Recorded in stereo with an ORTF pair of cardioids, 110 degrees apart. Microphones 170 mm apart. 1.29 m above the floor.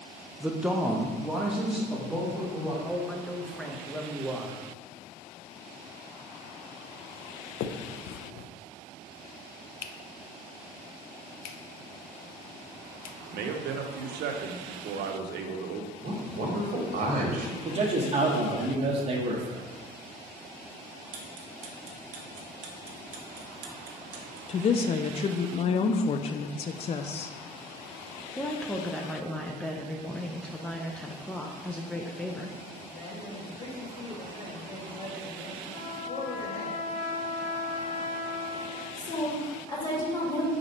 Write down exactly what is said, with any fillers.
The dawn rises above the horizon. Oh, unknown friend, whoever you are. May have been a few seconds before I was able to open. What wonderful eyes. The judge's outline, he knows they were. To this I attribute my own fortune and success. When I told that I might lie in bed every morning until nine or ten o'clock as a great favor. So, as I did not know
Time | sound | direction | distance
0.4 | a man speaking | 10° right | 0.7 m
2.8 | a man speaking | straight ahead | 1.0 m
7.6 | a finger snap | 65° left | 0.6 m
13.3 | a man speaking | 70° right | 0.9 m
16.0 | a man speaking | 50° right | 1.7 m
17.6 | a man speaking | 35° right | 1.5 m
21.1 | ticking | 50° right | 1.2 m
24.5 | a woman speaking | 40° left | 0.5 m
28.4 | a woman speaking | 5° left | 0.6 m
32.9 | a man speaking | 30° left | 2.5 m
35.7 | a trumpet | 35° left | 2.5 m
39.0 | a woman speaking | 25° left | 3 m